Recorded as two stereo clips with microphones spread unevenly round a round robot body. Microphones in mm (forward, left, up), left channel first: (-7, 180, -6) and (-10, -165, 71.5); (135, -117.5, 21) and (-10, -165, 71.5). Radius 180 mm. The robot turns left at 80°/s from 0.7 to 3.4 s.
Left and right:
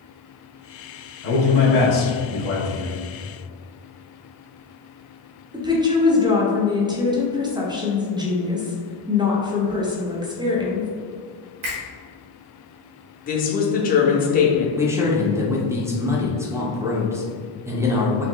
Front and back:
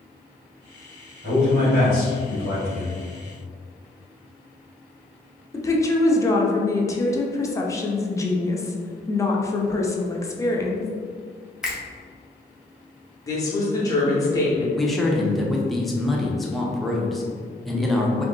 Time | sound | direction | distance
1.2 | a man speaking | 140° left | 1.9 m
5.5 | a woman speaking | straight ahead | 0.8 m
11.6 | a finger snap | 70° right | 1.5 m
13.3 | a woman speaking | 50° left | 0.9 m
14.8 | a man speaking | 15° left | 0.7 m